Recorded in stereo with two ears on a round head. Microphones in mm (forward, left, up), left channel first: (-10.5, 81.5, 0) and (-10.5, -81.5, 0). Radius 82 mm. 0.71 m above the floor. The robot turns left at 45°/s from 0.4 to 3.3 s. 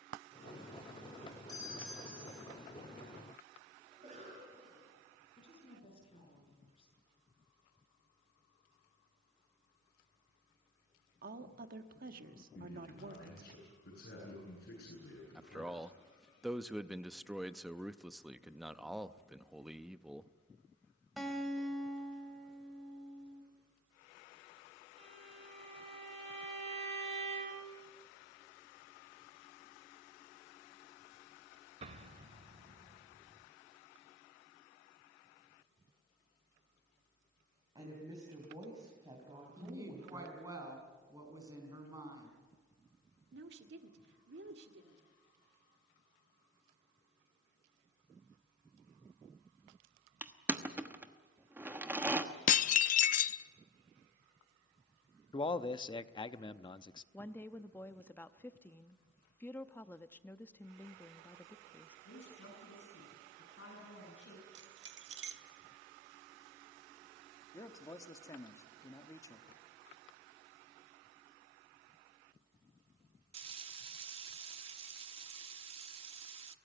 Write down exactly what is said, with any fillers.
All other pleasures are not worth it. After all, those who had been destroyed so ruthlessly could not all have been wholly evil. And if Mister Boyce had got knew quite well what was in her mind. No, she didn't. Really, she didn't. Through all this, Ag Agamemnon's ex One day when the boy was about fifteen, Fyodor Pavlovich noticed him lingering by the bookcase. Europe's voiceless tenant. Do not reach her.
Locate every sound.
1.5 s a doorbell: 20° left, 9 m; by 2.5 s 25° right, 9 m
3.9 s a cough: 35° right (ahead or behind), 8.5 m
5.4 s a woman speaking: 30° left (ahead or behind), 8 m
11.2 s a woman speaking: 50° right (ahead or behind), 1.3 m
12.6 s a man speaking: 60° left (ahead or behind), 9 m
15.3 s a man speaking: 5° right (ahead or behind), 0.5 m
21.2 s a guitar: centre (ahead or behind), 3.5 m
25.0 s a violin: 35° right (ahead or behind), 5 m
31.8 s an explosion: 40° right (ahead or behind), 1.1 m
37.8 s a woman speaking: 20° right (ahead or behind), 3.5 m
39.6 s a woman speaking: 20° right (ahead or behind), 5.5 m
43.3 s a woman speaking: 65° right (ahead or behind), 1.8 m
50.2 s crushing: 10° right (ahead or behind), 1.1 m
52.5 s dishes clattering: 45° left (ahead or behind), 0.6 m
55.3 s a man speaking: 25° left (ahead or behind), 0.7 m
57.1 s a woman speaking: 10° left (ahead or behind), 0.7 m
62.0 s a woman speaking: 75° left (ahead or behind), 9 m
64.5 s keys jangling: 65° right (ahead or behind), 1.4 m
67.5 s a man speaking: 20° left (ahead or behind), 1.0 m
73.3 s frying: 30° right (ahead or behind), 0.9 m